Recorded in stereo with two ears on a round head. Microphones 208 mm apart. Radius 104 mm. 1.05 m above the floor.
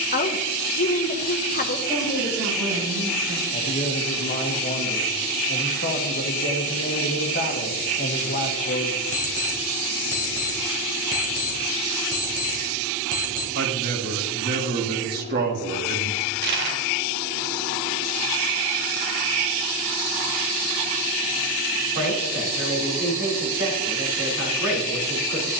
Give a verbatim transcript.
Oh, you mean the pink pebble family was not wearing anything? At the end of his mind wandered, and he thought he would again command in battle, and his last words. I've never, never been stronger than... Frank, that very easy thing suggested that there's how great was his crucifixion.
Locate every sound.
0.1 s a woman speaking: 35° left (ahead or behind), 0.8 m
1.9 s a woman speaking: 5° right (ahead or behind), 5 m
3.5 s a man speaking: 40° left (ahead or behind), 1.3 m
9.1 s an alarm clock: 40° right (ahead or behind), 2.5 m
13.6 s a man speaking: 45° right (ahead or behind), 1.6 m
16.2 s a dropped coin: 50° right (ahead or behind), 1.9 m
21.9 s a man speaking: 45° right (ahead or behind), 4.5 m